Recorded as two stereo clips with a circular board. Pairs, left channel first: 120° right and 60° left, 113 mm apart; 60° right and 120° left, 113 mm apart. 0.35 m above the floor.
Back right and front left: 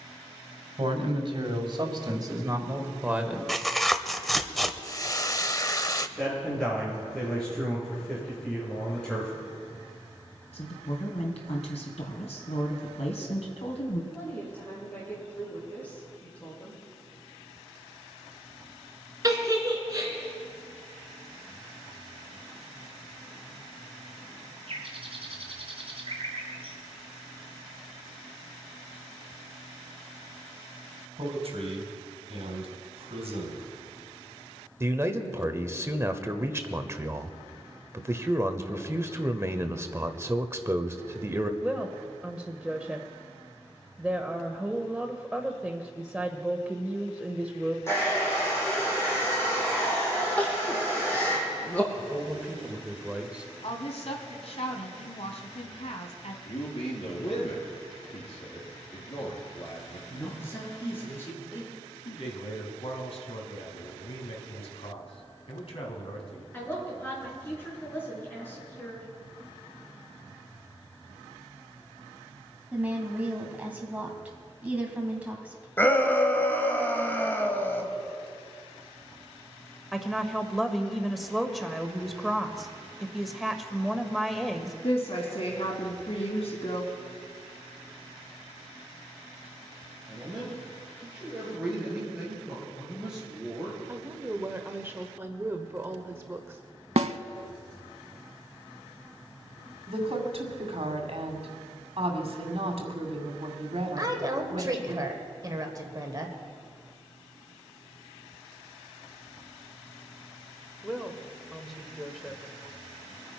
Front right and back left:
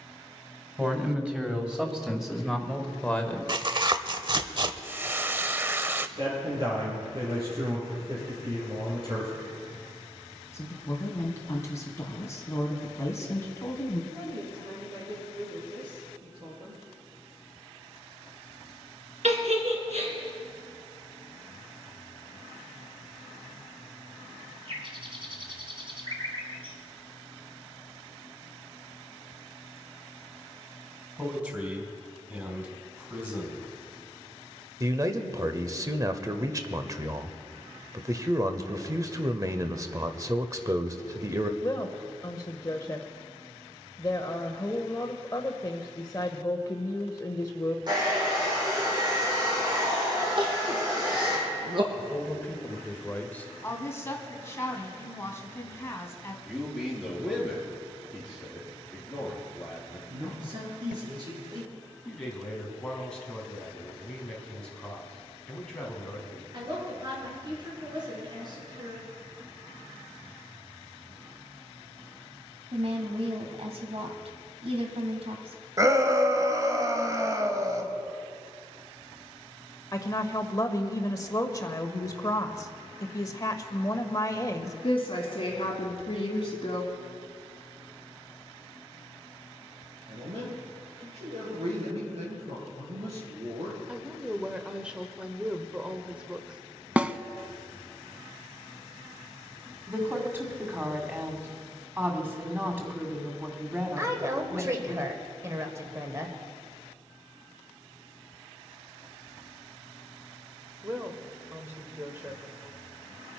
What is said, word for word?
For an immaterial substance is not multiplied. Death and dying, they lay strewn for fifty feet along the turf. So the porter went unto Sidaris, lord of the place, and told him, plenty of time if I get through with this, he told him. Poetry and prison. The united parties soon after reached Montreal, but the Hurons refused to remain in a spot so exposed to the Iroquois. Well, answered Joseph, there are a whole lot of other things besides balking mules in this world. Not all the people with his rights. All this stuff that's shouting in Washington has at You mean the women, he said, ignoring gladly. Not so easy as you think. Three days later, Quarles joined Radley, waiting at King's Cross, and we traveled northeast. I looked upon my future felicity as secure. The man reeled as he walked, either from intoxication. I cannot help loving even a slow child who is cross, if he is hatched from one of my eggs. This, I say, happened three years ago. Gentlemen, did you ever read anything from Artemus Ward? I wonder where I shall find room for all his books. The clerk took the card and, obviously not approving of what he read on I don't treat her, interrupted Brenda. Well, answered Joseph,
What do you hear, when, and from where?
0.8 s a man speaking: 45° left, 2.5 m; by 3.4 s 15° right, 1.4 m
3.5 s tearing paper: 150° left, 0.7 m
4.8 s frying: 170° right, 0.5 m
6.2 s a man speaking: 155° left, 7.5 m
10.5 s a woman speaking: 120° right, 3.5 m
14.1 s a woman speaking: 165° left, 7 m
19.2 s a giggle: 115° left, 2.5 m
24.7 s a bird: 85° left, 2.5 m
31.2 s a man speaking: 55° left, 3 m
34.8 s a man speaking: 100° left, 0.9 m
41.6 s a woman speaking: 15° right, 1.0 m
47.9 s a hair dryer: 175° left, 7.5 m
50.4 s crying: 160° left, 3 m
51.9 s a man speaking: 5° right, 1.5 m
53.6 s a woman speaking: 125° right, 2.5 m
56.5 s a man speaking: 155° right, 5.5 m
60.1 s a man speaking: 170° left, 5.5 m
62.0 s a man speaking: 140° right, 3.5 m
66.5 s a woman speaking: 170° left, 5.5 m
72.7 s a woman speaking: 135° left, 2.5 m
75.8 s a shout: 170° left, 1.7 m
79.9 s a woman speaking: 30° right, 1.3 m
84.8 s a woman speaking: 100° right, 3.5 m
90.1 s a man speaking: 145° left, 7 m
93.9 s a woman speaking: 60° left, 0.9 m
97.0 s a snare drum: 45° left, 0.6 m
99.9 s a woman speaking: 50° left, 2 m
104.0 s a woman speaking: 80° left, 1.6 m
110.8 s a woman speaking: 155° left, 1.4 m